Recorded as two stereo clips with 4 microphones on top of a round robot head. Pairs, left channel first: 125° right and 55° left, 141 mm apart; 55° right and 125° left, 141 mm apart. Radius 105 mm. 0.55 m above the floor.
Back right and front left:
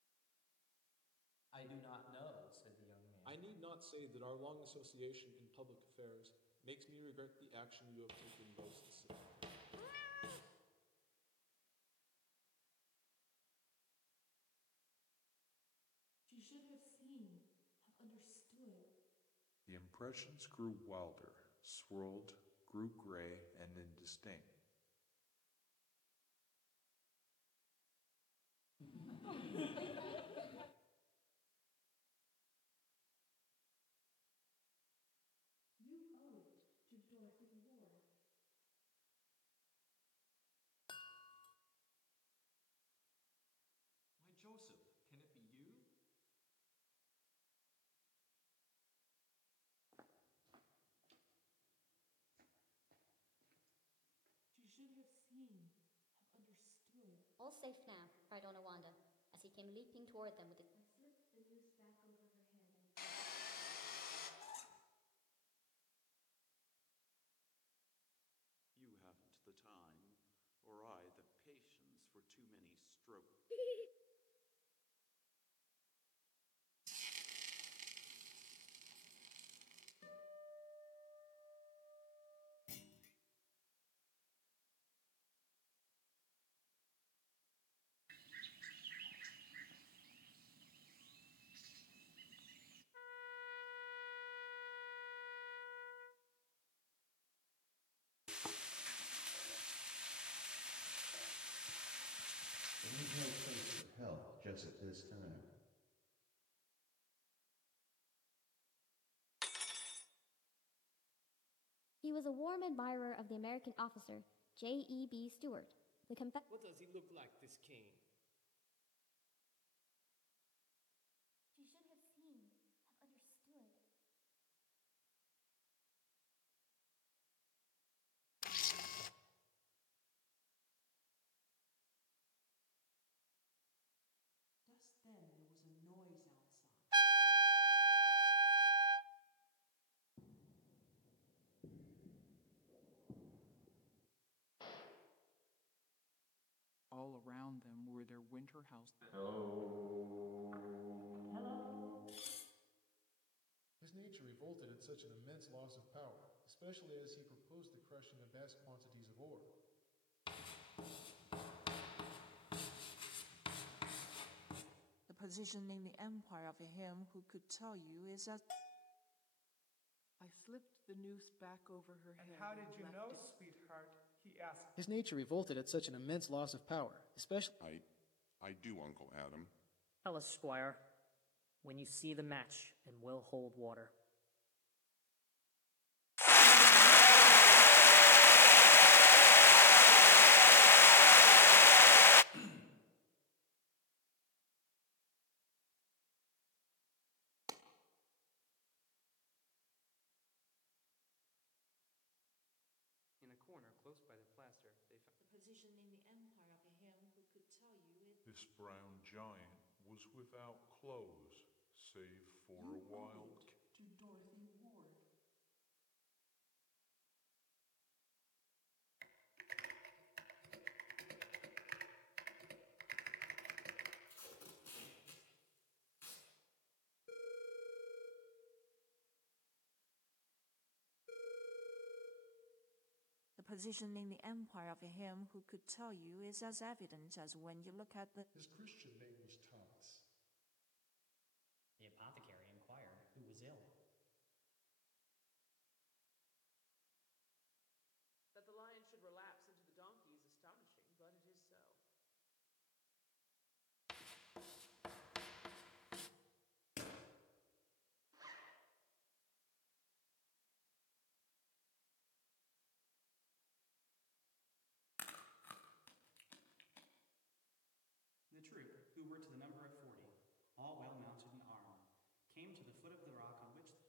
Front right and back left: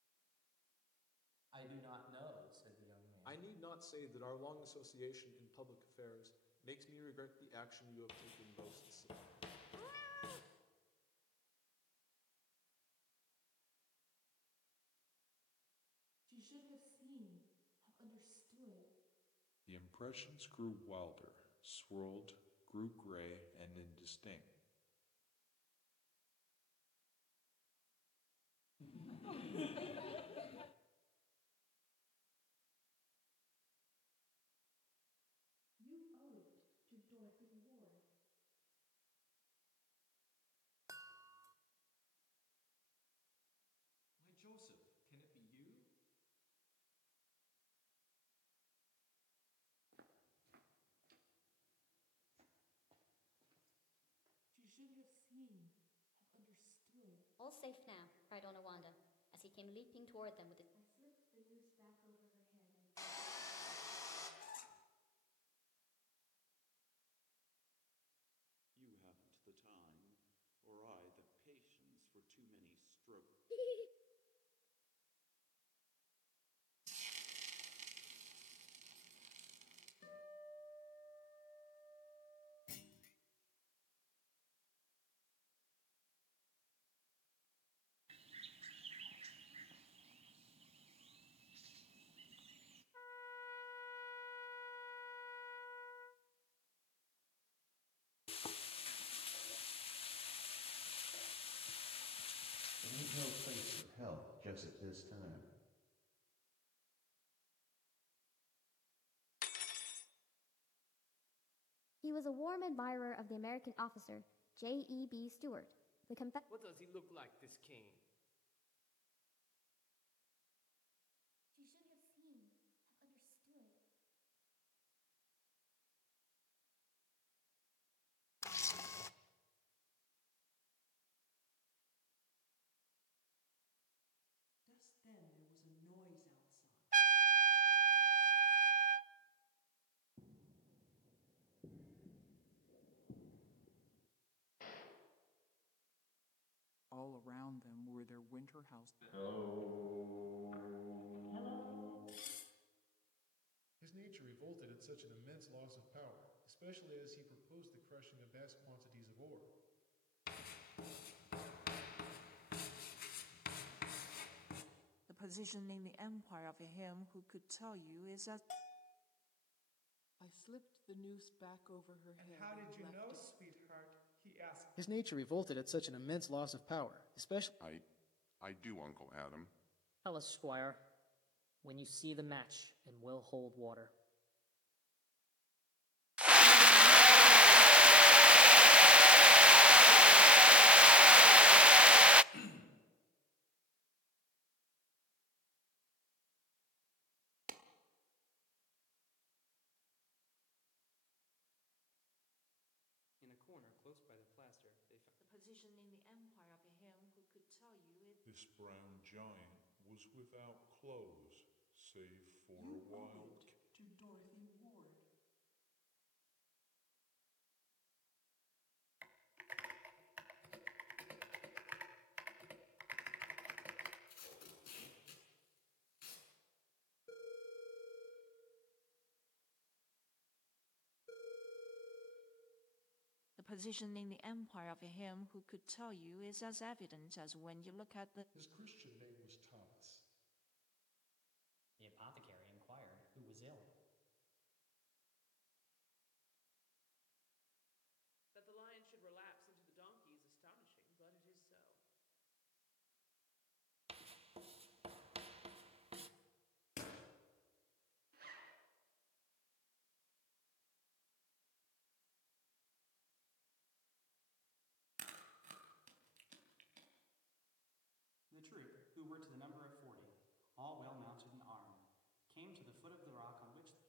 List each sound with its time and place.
1.5 s a man speaking: straight behind, 5 m; by 3.5 s 170° right, 3.5 m
3.2 s a man speaking: 10° left, 2.5 m
8.1 s writing: straight ahead, 3 m
9.8 s a cat meowing: 125° right, 1.5 m
16.3 s a woman speaking: 175° right, 8 m
19.7 s a man speaking: 70° right, 1.7 m
28.8 s laughter: 85° right, 0.9 m
35.8 s a woman speaking: 170° right, 9 m
40.9 s a chime: 170° right, 1.7 m
44.2 s a man speaking: 40° right, 5.5 m
49.9 s footsteps: 130° left, 2.5 m; by 54.4 s 60° left, 5 m
54.5 s a woman speaking: 95° left, 5 m
57.4 s a woman speaking: straight ahead, 2 m
60.7 s a woman speaking: 160° right, 6 m
63.0 s sawing: 125° right, 4 m
64.4 s a squeak: 80° right, 2.0 m
68.8 s a woman speaking: 145° left, 2.5 m
73.5 s laughter: 55° right, 0.6 m
76.9 s frying: 85° left, 2.5 m
80.0 s a guitar: 85° right, 7.5 m
82.7 s a clunk: 85° right, 0.8 m
88.1 s a bird: 75° left, 0.9 m
92.9 s a trumpet: 125° right, 0.6 m
98.3 s frying: 25° right, 0.8 m
102.8 s a man speaking: 80° left, 3.5 m
109.4 s cutlery clinking: 35° right, 1.0 m
112.0 s a woman speaking: 105° right, 0.7 m
116.5 s a man speaking: 25° left, 2 m
121.5 s a woman speaking: 135° left, 4 m
128.4 s a camera shutter: 125° right, 1.0 m
134.7 s a woman speaking: 65° right, 6 m
136.9 s a trumpet: 110° left, 0.5 m
140.2 s footsteps: 175° left, 1.9 m; by 144.1 s 20° right, 1.9 m
144.6 s a gunshot: 65° right, 4 m
146.9 s a woman speaking: 60° right, 0.7 m
149.0 s singing: 20° right, 6.5 m
152.1 s dishes clattering: 80° right, 2.5 m
153.8 s a man speaking: 110° left, 4 m
160.3 s writing: 70° right, 2.5 m
165.1 s a woman speaking: 85° left, 0.8 m
168.5 s a bell: 90° right, 0.6 m
170.2 s a woman speaking: 55° right, 1.0 m
172.2 s a woman speaking: 130° left, 4 m
174.8 s a man speaking: 95° right, 0.7 m
177.6 s a man speaking: 135° right, 0.9 m
180.1 s a man speaking: 110° left, 0.7 m
186.2 s a scream: 165° right, 0.6 m
192.3 s throat clearing: 55° right, 4.5 m
197.5 s a clap: 120° left, 1.5 m
203.2 s a man speaking: 25° right, 2.5 m
205.2 s a woman speaking: 25° left, 3 m
208.2 s a man speaking: 155° left, 2.5 m
212.6 s a woman speaking: 5° right, 6 m
219.0 s typing on a keyboard: 45° left, 1.8 m
224.1 s tape being pulled: 50° right, 8 m
227.1 s a phone ringing: 120° right, 8 m
233.4 s a woman speaking: 15° left, 0.6 m
238.3 s a man speaking: 85° left, 4.5 m
241.8 s a man speaking: 80° left, 4.5 m
248.3 s a woman speaking: 60° right, 3 m
253.9 s writing: 150° left, 1.6 m
256.8 s a door slam: 90° right, 9 m
258.1 s a zipper: 120° left, 5 m
265.0 s chewing: 160° left, 3.5 m
268.3 s a man speaking: 70° left, 5.5 m